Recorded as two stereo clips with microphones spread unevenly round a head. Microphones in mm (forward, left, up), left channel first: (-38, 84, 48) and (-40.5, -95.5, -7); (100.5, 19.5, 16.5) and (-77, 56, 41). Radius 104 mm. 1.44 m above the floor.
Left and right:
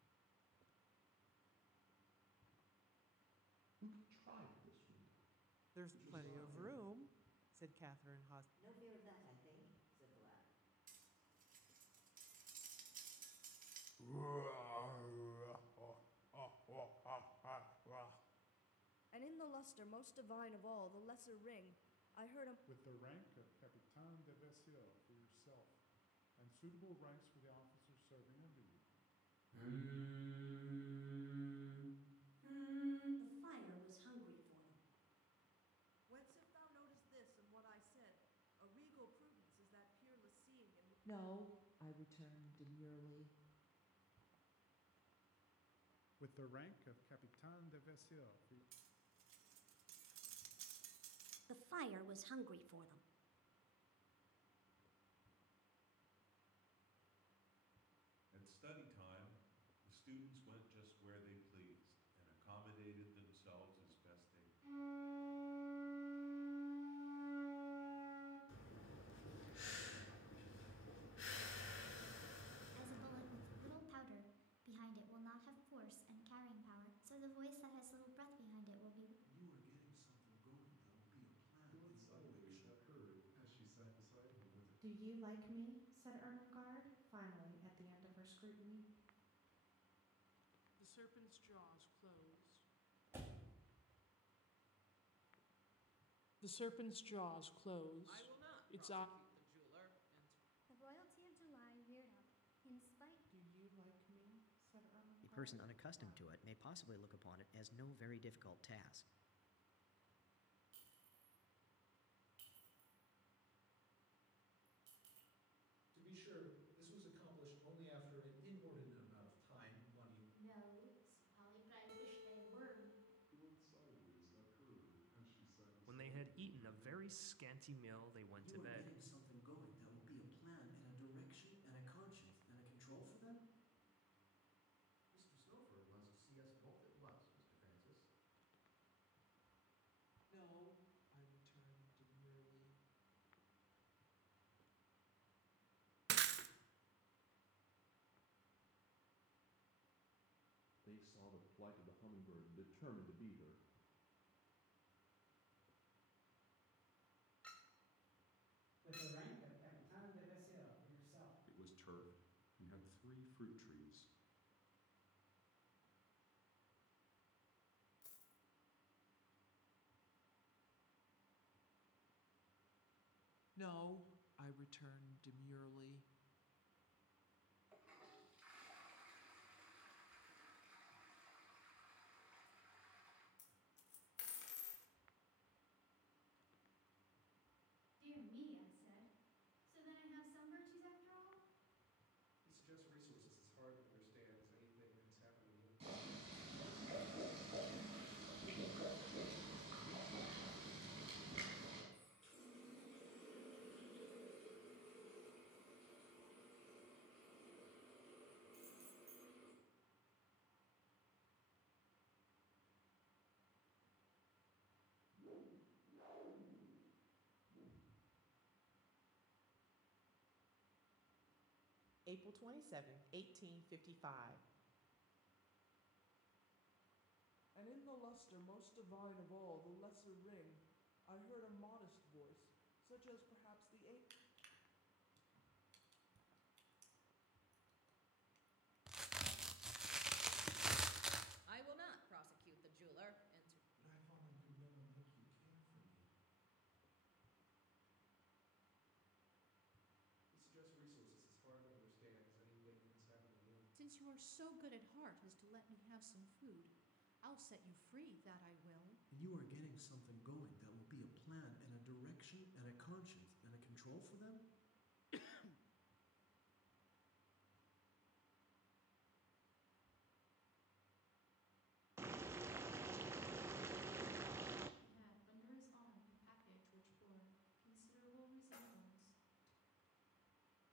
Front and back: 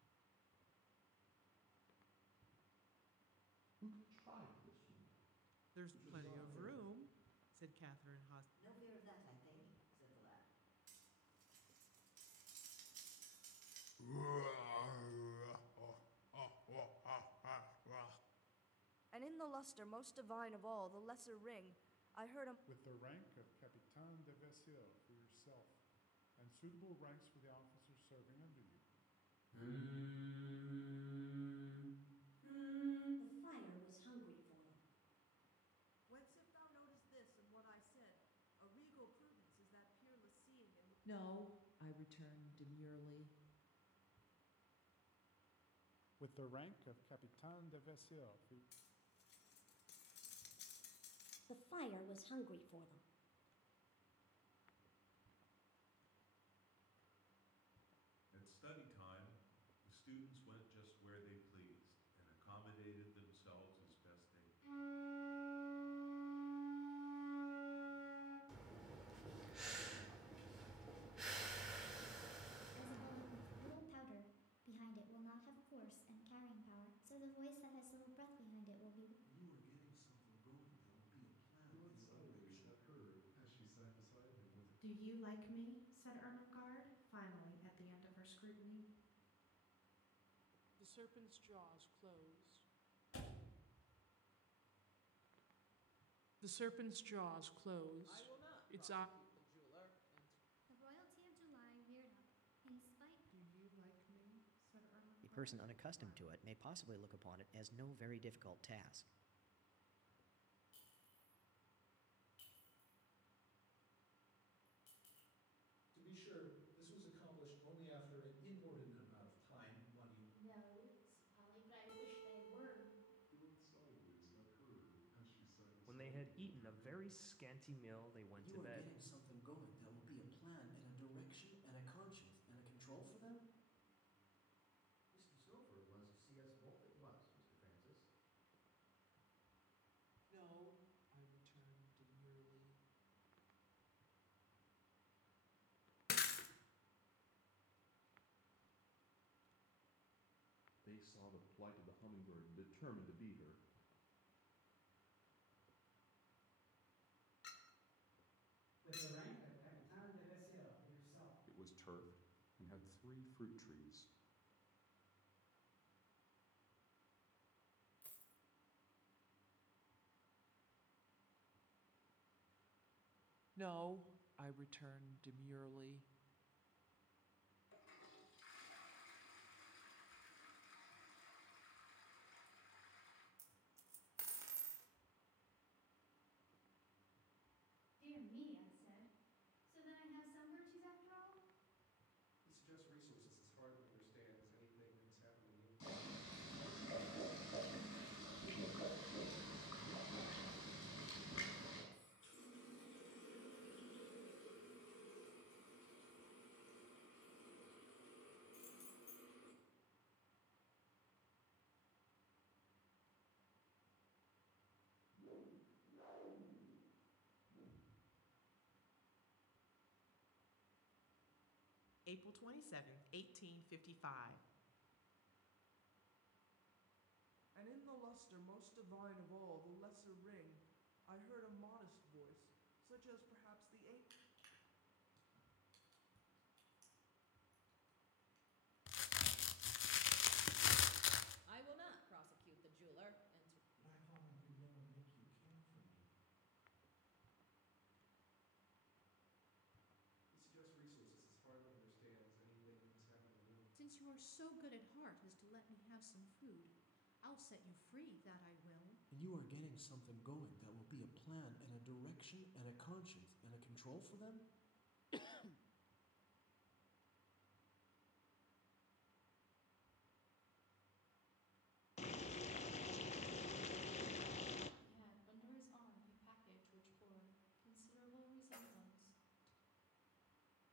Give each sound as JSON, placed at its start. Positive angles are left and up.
{"t": 3.8, "sound": "a man speaking", "azimuth_deg": -125, "distance_m": 1.6}
{"t": 5.8, "sound": "a woman speaking", "azimuth_deg": -175, "distance_m": 0.7}
{"t": 8.6, "sound": "a man speaking", "azimuth_deg": -15, "distance_m": 5.5}
{"t": 10.9, "sound": "cutlery clinking", "azimuth_deg": -140, "distance_m": 2.0}
{"t": 14.0, "sound": "laughter", "azimuth_deg": 10, "distance_m": 0.6}
{"t": 19.1, "sound": "a woman speaking", "azimuth_deg": 80, "distance_m": 0.5}
{"t": 22.7, "sound": "a man speaking", "azimuth_deg": 30, "distance_m": 1.5}
{"t": 29.5, "sound": "singing", "azimuth_deg": -50, "distance_m": 6.0}
{"t": 33.2, "sound": "a woman speaking", "azimuth_deg": -65, "distance_m": 3.5}
{"t": 36.1, "sound": "a woman speaking", "azimuth_deg": -50, "distance_m": 1.6}
{"t": 41.0, "sound": "a woman speaking", "azimuth_deg": 10, "distance_m": 0.9}
{"t": 46.2, "sound": "a man speaking", "azimuth_deg": 45, "distance_m": 0.7}
{"t": 48.7, "sound": "cutlery clinking", "azimuth_deg": -55, "distance_m": 1.0}
{"t": 51.5, "sound": "a woman speaking", "azimuth_deg": -75, "distance_m": 0.8}
{"t": 58.3, "sound": "a man speaking", "azimuth_deg": -40, "distance_m": 2.5}
{"t": 64.6, "sound": "a flute", "azimuth_deg": -10, "distance_m": 3.0}
{"t": 68.5, "sound": "breathing", "azimuth_deg": 85, "distance_m": 2.5}
{"t": 72.8, "sound": "a woman speaking", "azimuth_deg": -70, "distance_m": 1.6}
{"t": 79.2, "sound": "a man speaking", "azimuth_deg": -55, "distance_m": 4.5}
{"t": 81.7, "sound": "a man speaking", "azimuth_deg": -55, "distance_m": 8.5}
{"t": 84.8, "sound": "a woman speaking", "azimuth_deg": -20, "distance_m": 2.0}
{"t": 90.8, "sound": "a woman speaking", "azimuth_deg": 105, "distance_m": 1.1}
{"t": 93.1, "sound": "a door slam", "azimuth_deg": -10, "distance_m": 2.0}
{"t": 96.4, "sound": "a woman speaking", "azimuth_deg": 145, "distance_m": 0.8}
{"t": 98.1, "sound": "a woman speaking", "azimuth_deg": -80, "distance_m": 1.6}
{"t": 100.7, "sound": "a woman speaking", "azimuth_deg": 165, "distance_m": 2.0}
{"t": 103.3, "sound": "a woman speaking", "azimuth_deg": -150, "distance_m": 2.0}
{"t": 105.2, "sound": "a man speaking", "azimuth_deg": 120, "distance_m": 0.6}
{"t": 110.7, "sound": "a clink", "azimuth_deg": -50, "distance_m": 5.0}
{"t": 115.9, "sound": "a man speaking", "azimuth_deg": -50, "distance_m": 6.0}
{"t": 120.3, "sound": "a woman speaking", "azimuth_deg": -80, "distance_m": 7.0}
{"t": 121.9, "sound": "a guitar", "azimuth_deg": -45, "distance_m": 2.5}
{"t": 123.3, "sound": "a man speaking", "azimuth_deg": -10, "distance_m": 5.0}
{"t": 125.9, "sound": "a man speaking", "azimuth_deg": -100, "distance_m": 0.8}
{"t": 128.4, "sound": "a man speaking", "azimuth_deg": 55, "distance_m": 3.5}
{"t": 135.1, "sound": "a man speaking", "azimuth_deg": -95, "distance_m": 8.0}
{"t": 140.3, "sound": "a woman speaking", "azimuth_deg": 120, "distance_m": 3.5}
{"t": 146.1, "sound": "breaking glass", "azimuth_deg": -50, "distance_m": 0.8}
{"t": 150.9, "sound": "a man speaking", "azimuth_deg": 35, "distance_m": 1.0}
{"t": 157.4, "sound": "a clink", "azimuth_deg": 10, "distance_m": 1.3}
{"t": 158.8, "sound": "a man speaking", "azimuth_deg": -35, "distance_m": 8.0}
{"t": 161.5, "sound": "a man speaking", "azimuth_deg": 60, "distance_m": 1.4}
{"t": 168.0, "sound": "a dropped coin", "azimuth_deg": 75, "distance_m": 1.3}
{"t": 173.6, "sound": "a woman speaking", "azimuth_deg": 85, "distance_m": 0.7}
{"t": 177.7, "sound": "a toilet flushing", "azimuth_deg": -10, "distance_m": 2.0}
{"t": 183.4, "sound": "a dropped coin", "azimuth_deg": 95, "distance_m": 3.0}
{"t": 188.0, "sound": "a woman speaking", "azimuth_deg": -65, "distance_m": 9.0}
{"t": 192.4, "sound": "a man speaking", "azimuth_deg": -45, "distance_m": 5.5}
{"t": 195.8, "sound": "boiling", "azimuth_deg": -25, "distance_m": 7.5}
{"t": 201.9, "sound": "a running tap", "azimuth_deg": 5, "distance_m": 4.0}
{"t": 208.5, "sound": "keys jangling", "azimuth_deg": -15, "distance_m": 4.0}
{"t": 215.1, "sound": "a whoosh", "azimuth_deg": -50, "distance_m": 6.5}
{"t": 222.1, "sound": "a woman speaking", "azimuth_deg": -15, "distance_m": 1.0}
{"t": 227.6, "sound": "a woman speaking", "azimuth_deg": 150, "distance_m": 1.1}
{"t": 234.1, "sound": "crushing", "azimuth_deg": -125, "distance_m": 3.0}
{"t": 238.9, "sound": "a crack", "azimuth_deg": -5, "distance_m": 0.7}
{"t": 241.5, "sound": "a woman speaking", "azimuth_deg": -135, "distance_m": 1.4}
{"t": 243.8, "sound": "a man speaking", "azimuth_deg": -80, "distance_m": 9.5}
{"t": 250.3, "sound": "a man speaking", "azimuth_deg": -35, "distance_m": 6.5}
{"t": 253.8, "sound": "a woman speaking", "azimuth_deg": -50, "distance_m": 0.9}
{"t": 259.1, "sound": "a man speaking", "azimuth_deg": 50, "distance_m": 1.2}
{"t": 265.1, "sound": "a cough", "azimuth_deg": 55, "distance_m": 0.6}
{"t": 272.0, "sound": "boiling", "azimuth_deg": 10, "distance_m": 0.6}
{"t": 274.8, "sound": "a woman speaking", "azimuth_deg": 50, "distance_m": 3.5}
{"t": 278.5, "sound": "keys jangling", "azimuth_deg": 35, "distance_m": 3.0}